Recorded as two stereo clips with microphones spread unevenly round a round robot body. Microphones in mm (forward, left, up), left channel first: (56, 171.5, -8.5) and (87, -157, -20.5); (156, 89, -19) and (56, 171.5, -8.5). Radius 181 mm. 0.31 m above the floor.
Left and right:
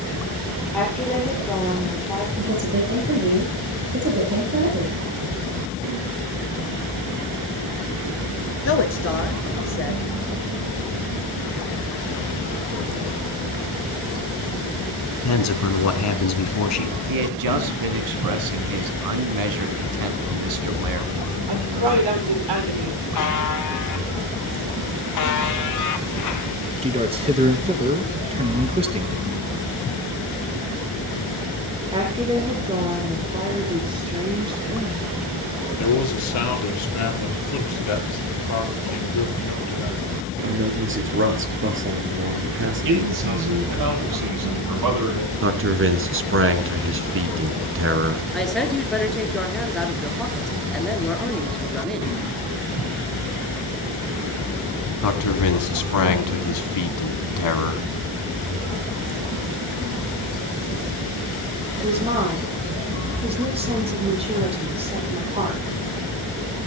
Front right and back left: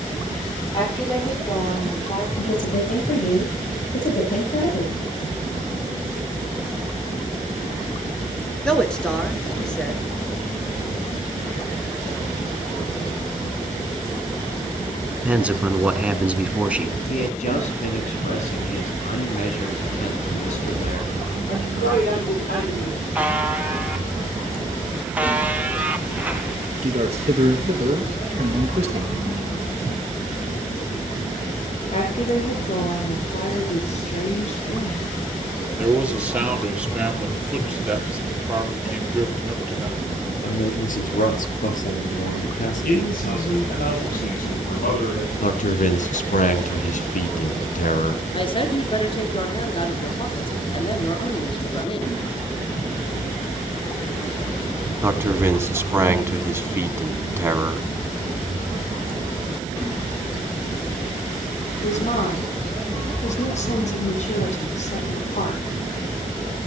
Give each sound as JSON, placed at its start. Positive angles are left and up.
{"t": 0.7, "sound": "a woman speaking", "azimuth_deg": 10, "distance_m": 7.0}
{"t": 2.4, "sound": "a woman speaking", "azimuth_deg": -30, "distance_m": 9.0}
{"t": 8.7, "sound": "a man speaking", "azimuth_deg": 45, "distance_m": 5.0}
{"t": 15.2, "sound": "a man speaking", "azimuth_deg": 60, "distance_m": 3.0}
{"t": 17.1, "sound": "a man speaking", "azimuth_deg": -75, "distance_m": 2.5}
{"t": 21.5, "sound": "a woman speaking", "azimuth_deg": -90, "distance_m": 7.0}
{"t": 23.1, "sound": "a buzzer", "azimuth_deg": 60, "distance_m": 2.0}
{"t": 26.8, "sound": "a man speaking", "azimuth_deg": -155, "distance_m": 1.8}
{"t": 31.9, "sound": "a woman speaking", "azimuth_deg": -10, "distance_m": 4.0}
{"t": 35.8, "sound": "a man speaking", "azimuth_deg": 60, "distance_m": 5.5}
{"t": 40.4, "sound": "a man speaking", "azimuth_deg": -30, "distance_m": 4.5}
{"t": 42.9, "sound": "a man speaking", "azimuth_deg": -60, "distance_m": 9.5}
{"t": 45.4, "sound": "a man speaking", "azimuth_deg": -35, "distance_m": 2.5}
{"t": 48.3, "sound": "a woman speaking", "azimuth_deg": 5, "distance_m": 4.0}
{"t": 55.0, "sound": "a man speaking", "azimuth_deg": 70, "distance_m": 3.0}
{"t": 61.8, "sound": "a woman speaking", "azimuth_deg": -10, "distance_m": 9.5}